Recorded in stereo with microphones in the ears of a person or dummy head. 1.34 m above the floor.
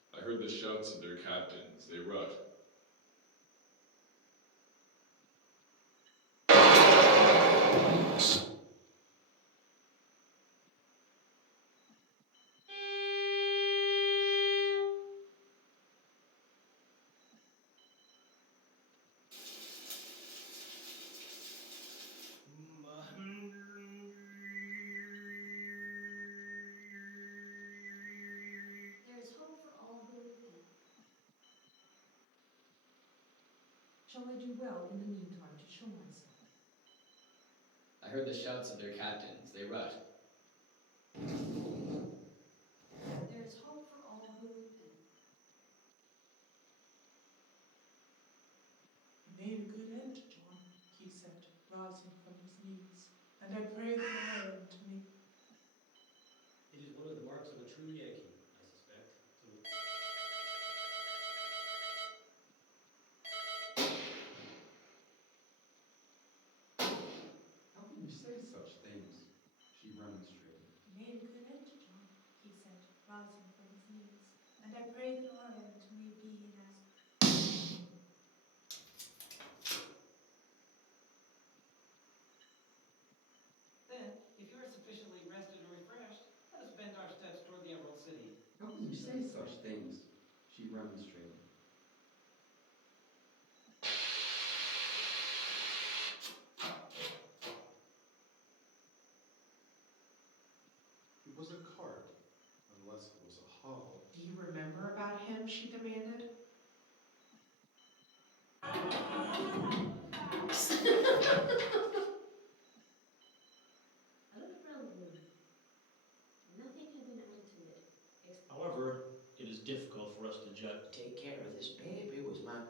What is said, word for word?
I heard the shouts of their captains. They rushed. Shall I do well in the meantime to show myself? I heard the shouts of their captains. They rushed. There is hope for all who repent. You made a good end, John, he said, rising from his knees, and I pray the Lord to me. It is one of the marks of a true Yankee, I suspect. So say such things, she remonstrated. You made a good end, John, he said, rising from his knees, and I pray that our end may be in as. Then, if you are sufficiently rested and refreshed, let us bend our steps toward the Emerald City. How can you say such things? She remonstrated. It was a cart, unless it was a hull. Do you remember about him? She demanded. I looked around the room. Nothing had been added to it. However, it is difficult for us to judge. Take care of this baby was my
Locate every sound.
0.1 s a man speaking: 5° right (ahead or behind), 0.7 m; by 2.3 s 75° right (ahead or behind), 1.3 m
6.5 s a drill: 70° right (ahead or behind), 0.5 m
12.7 s a violin: 35° right (ahead or behind), 1.5 m
19.3 s frying: 25° right (ahead or behind), 0.6 m
22.4 s singing: 40° right (ahead or behind), 0.6 m
29.0 s a woman speaking: 80° right, 1.4 m
34.1 s a woman speaking: 5° right (ahead or behind), 1.1 m
38.0 s a man speaking: 20° right (ahead or behind), 1.2 m
41.1 s a zipper: 45° right (ahead or behind), 1.3 m
43.3 s a woman speaking: 85° right, 1.6 m
49.3 s a woman speaking: 75° right (ahead or behind), 1.0 m
54.0 s a bird: 60° right (ahead or behind), 0.9 m
56.7 s a man speaking: 45° right (ahead or behind), 1.3 m
59.6 s a ringtone: 15° right (ahead or behind), 1.4 m
63.8 s a gunshot: 15° right (ahead or behind), 1.0 m
67.7 s a man speaking: 25° right (ahead or behind), 1.3 m
70.8 s a woman speaking: 20° right (ahead or behind), 1.6 m
77.2 s a snare drum: 60° right (ahead or behind), 0.5 m
78.7 s tape being pulled: 15° left (ahead or behind), 1.0 m
83.9 s a man speaking: 10° left (ahead or behind), 1.2 m
88.6 s a man speaking: 50° right (ahead or behind), 0.8 m
93.8 s a hiss: 85° right, 1.4 m
96.2 s tape being pulled: 75° right (ahead or behind), 1.2 m
101.2 s a man speaking: 15° right (ahead or behind), 0.6 m
104.1 s a woman speaking: 85° right, 1.4 m
108.6 s singing: 5° right (ahead or behind), 0.8 m
110.5 s a giggle: 65° left (ahead or behind), 0.9 m
114.3 s a woman speaking: 80° right, 1.6 m
118.5 s a man speaking: 40° right (ahead or behind), 0.9 m
120.8 s a woman speaking: 5° right (ahead or behind), 1.2 m